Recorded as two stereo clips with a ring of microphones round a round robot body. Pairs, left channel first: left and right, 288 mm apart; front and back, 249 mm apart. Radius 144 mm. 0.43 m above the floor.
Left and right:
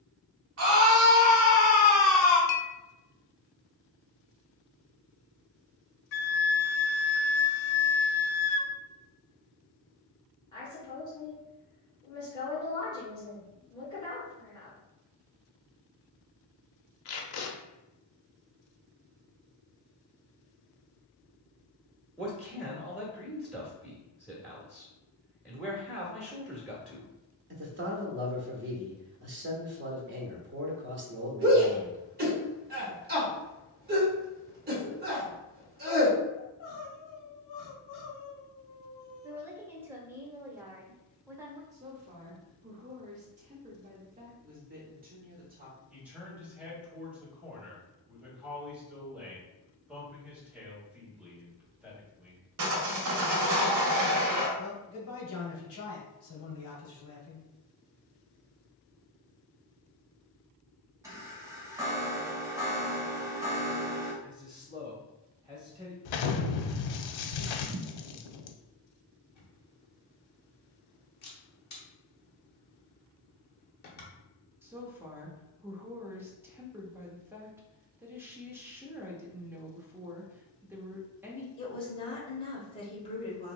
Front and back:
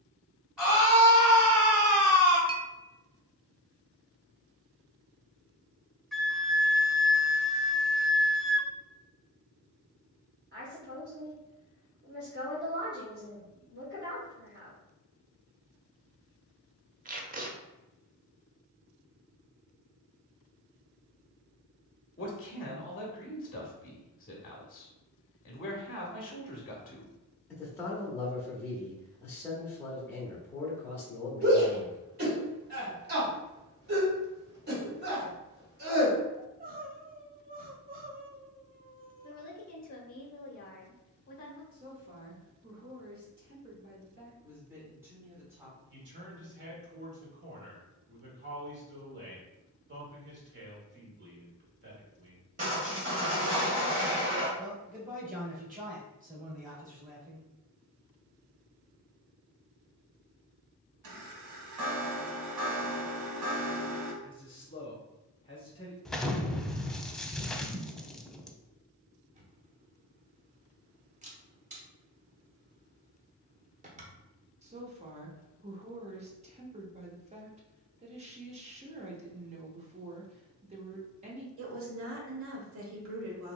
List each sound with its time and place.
0.6 s a scream: 95° right, 1.4 m; by 2.4 s 175° left, 2.5 m
2.5 s a clink: 110° left, 0.5 m
6.1 s a flute: 90° left, 0.5 m
10.5 s a woman speaking: 155° left, 1.8 m
17.1 s tape being pulled: 125° left, 0.8 m
22.2 s a man speaking: 5° right, 1.0 m
27.5 s a man speaking: 75° right, 0.9 m
31.4 s a shout: 140° right, 1.6 m
36.4 s crying: 125° left, 0.8 m
39.2 s a woman speaking: 15° right, 1.0 m
41.7 s a woman speaking: 145° right, 1.0 m
44.4 s a woman speaking: 105° right, 1.1 m
45.9 s a man speaking: 175° right, 1.7 m
52.6 s sawing: 115° right, 1.0 m
54.6 s a man speaking: 125° left, 1.9 m
61.0 s a chime: 170° right, 1.0 m
64.2 s a man speaking: 40° right, 1.3 m
66.0 s an explosion: 90° left, 0.6 m
67.7 s a thud: 85° right, 0.6 m
69.3 s a camera shutter: 130° left, 1.1 m
74.6 s a woman speaking: 160° right, 0.8 m
81.6 s a woman speaking: 160° left, 1.3 m